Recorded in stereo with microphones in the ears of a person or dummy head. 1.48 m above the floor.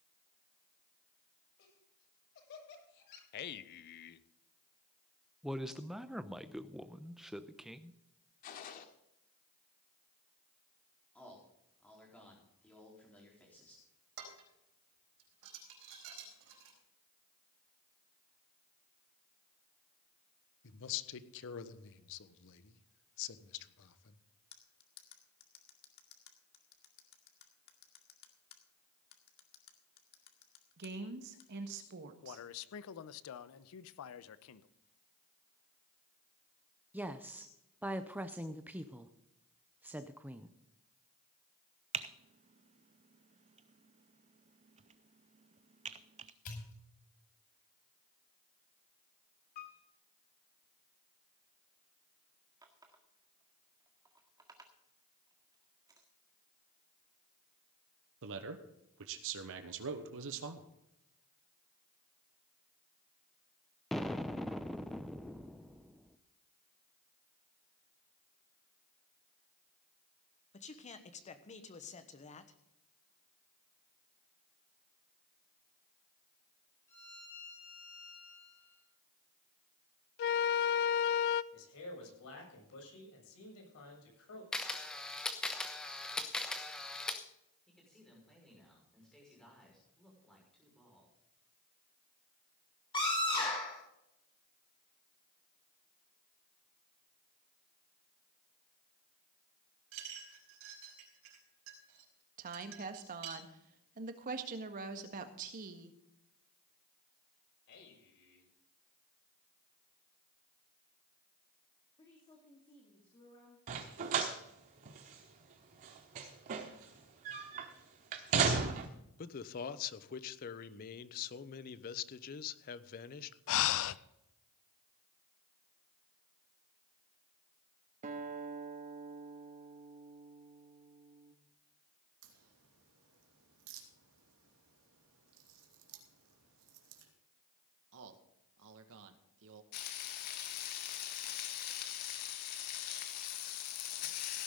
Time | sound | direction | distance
1.6 | laughter | 65° left (ahead or behind) | 8 m
3.3 | a man speaking | 55° left (ahead or behind) | 0.9 m
5.4 | a man speaking | centre (ahead or behind) | 0.7 m
8.4 | a gunshot | 45° left (ahead or behind) | 1.6 m
11.2 | a man speaking | 5° left (ahead or behind) | 4 m
14.2 | dishes clattering | 65° right (ahead or behind) | 4.5 m
20.6 | a man speaking | 65° left (ahead or behind) | 1.4 m
24.5 | cutlery clinking | 55° left (ahead or behind) | 2 m
30.8 | a woman speaking | 50° right (ahead or behind) | 1.6 m
32.2 | a man speaking | 75° left (ahead or behind) | 0.9 m
36.9 | a woman speaking | 5° right (ahead or behind) | 0.7 m
41.9 | typing on a keyboard | 30° right (ahead or behind) | 0.6 m
46.5 | a pop | 45° left (ahead or behind) | 5 m
49.5 | a piano | 45° left (ahead or behind) | 2.5 m
52.6 | a running tap | 15° right (ahead or behind) | 1.8 m
58.2 | a man speaking | 65° right (ahead or behind) | 1.2 m
63.9 | an explosion | centre (ahead or behind) | 0.8 m
70.5 | a man speaking | 35° left (ahead or behind) | 1.3 m
76.9 | a violin | 15° left (ahead or behind) | 4 m
80.2 | a flute | 55° left (ahead or behind) | 0.6 m
81.5 | a man speaking | 75° left (ahead or behind) | 8 m
84.5 | a camera shutter | 5° left (ahead or behind) | 1.2 m
87.7 | a man speaking | 5° left (ahead or behind) | 6 m
92.9 | a scream | 25° left (ahead or behind) | 6.5 m
99.9 | a clink | 75° right (ahead or behind) | 4.5 m
102.4 | a woman speaking | 45° right (ahead or behind) | 1.7 m
107.7 | a man speaking | 65° left (ahead or behind) | 6.5 m
112.0 | a woman speaking | 25° left (ahead or behind) | 2.5 m
113.7 | a dog barking | 30° right (ahead or behind) | 1.2 m
119.2 | a man speaking | 45° left (ahead or behind) | 1.0 m
123.5 | breathing | 65° left (ahead or behind) | 0.6 m
128.0 | a guitar | 40° right (ahead or behind) | 1.2 m
132.2 | a crack | 70° right (ahead or behind) | 2.5 m
137.9 | a man speaking | 70° right (ahead or behind) | 1.9 m
139.7 | frying | 45° left (ahead or behind) | 1.1 m